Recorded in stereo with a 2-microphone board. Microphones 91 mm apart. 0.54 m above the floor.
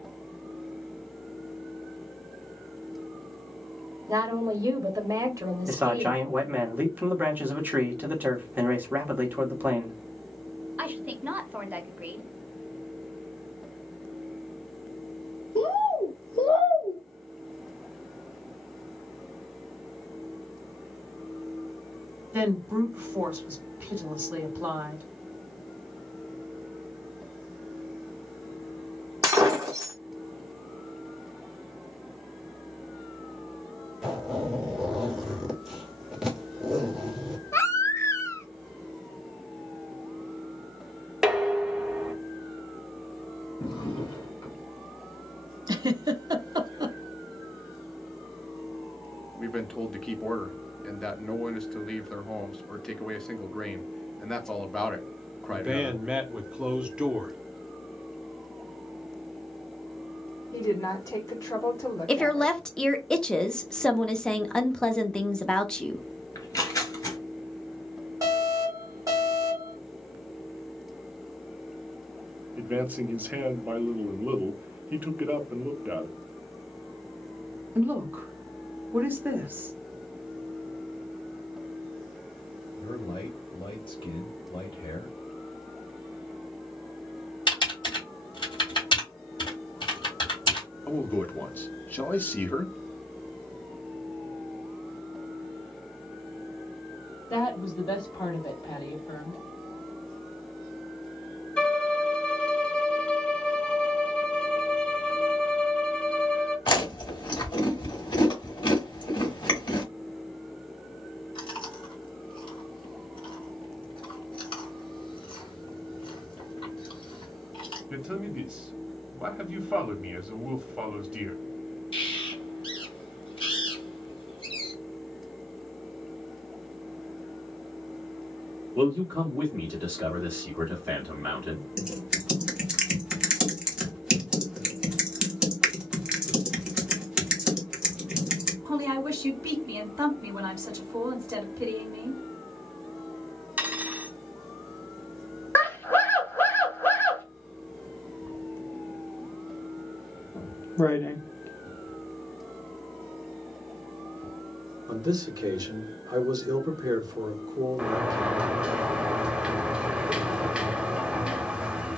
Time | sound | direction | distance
4.1 | a woman speaking | 40° right (ahead or behind) | 0.9 m
5.7 | a man speaking | 20° right (ahead or behind) | 1.0 m
10.8 | a woman speaking | 20° right (ahead or behind) | 0.7 m
15.6 | a bird | 80° left | 1.8 m
22.3 | a woman speaking | 20° right (ahead or behind) | 1.8 m
29.2 | breaking glass | 35° right (ahead or behind) | 1.4 m
34.0 | a zipper | 5° right (ahead or behind) | 1.3 m
37.5 | a baby crying | 30° left (ahead or behind) | 0.5 m
41.2 | dishes clattering | 5° right (ahead or behind) | 0.8 m
43.6 | a drawer | 60° left (ahead or behind) | 1.9 m
45.7 | a giggle | 50° right (ahead or behind) | 0.6 m
49.4 | a man speaking | 5° left (ahead or behind) | 0.7 m
55.5 | a man speaking | 10° right (ahead or behind) | 0.7 m
60.5 | a woman speaking | 35° left (ahead or behind) | 1.7 m
62.1 | a woman speaking | 10° left (ahead or behind) | 0.6 m
66.3 | tearing paper | 40° left (ahead or behind) | 2 m
68.2 | an alarm | 40° right (ahead or behind) | 1.5 m
72.6 | a man speaking | 20° right (ahead or behind) | 0.8 m
77.8 | a woman speaking | 20° right (ahead or behind) | 0.9 m
82.8 | a man speaking | 65° left (ahead or behind) | 1.9 m
87.5 | typing on a keyboard | 60° left (ahead or behind) | 1.9 m
90.9 | a man speaking | 20° left (ahead or behind) | 0.7 m
97.3 | a woman speaking | 55° left (ahead or behind) | 1.8 m
101.6 | a violin | 10° left (ahead or behind) | 0.7 m
106.7 | chewing | 60° left (ahead or behind) | 1.8 m
111.3 | chewing | 70° left (ahead or behind) | 2 m
117.9 | a man speaking | 5° right (ahead or behind) | 0.8 m
121.9 | a bird | 75° left (ahead or behind) | 1.8 m
128.8 | a man speaking | 20° right (ahead or behind) | 1.5 m
131.8 | typing on a keyboard | 10° right (ahead or behind) | 0.9 m
138.7 | a woman speaking | 35° right (ahead or behind) | 1.8 m
143.6 | cutlery clinking | 20° right (ahead or behind) | 0.8 m
145.6 | a scream | 25° left (ahead or behind) | 1.2 m
148.2 | writing | 25° left (ahead or behind) | 0.6 m
154.9 | a man speaking | 45° right (ahead or behind) | 1.0 m
157.8 | a sliding door | 10° right (ahead or behind) | 0.6 m